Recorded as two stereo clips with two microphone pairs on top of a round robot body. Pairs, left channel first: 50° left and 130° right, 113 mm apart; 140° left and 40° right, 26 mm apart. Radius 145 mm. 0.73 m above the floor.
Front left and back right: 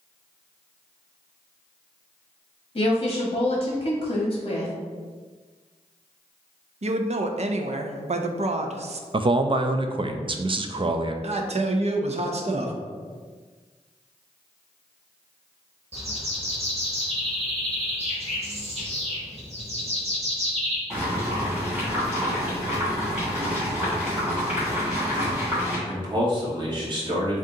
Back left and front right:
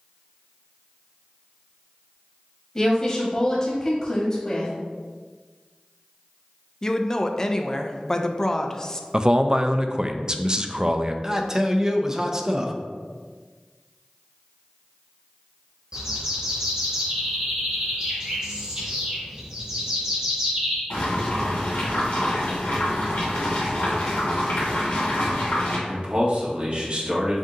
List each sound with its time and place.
2.8 s a woman speaking: 85° left, 1.4 m
6.8 s a woman speaking: 150° right, 0.6 m
9.1 s a man speaking: 85° right, 0.5 m
11.2 s a man speaking: 105° right, 0.7 m
15.9 s a bird: 105° right, 0.8 m
20.9 s boiling: 150° left, 2 m
25.9 s a man speaking: 80° right, 1.8 m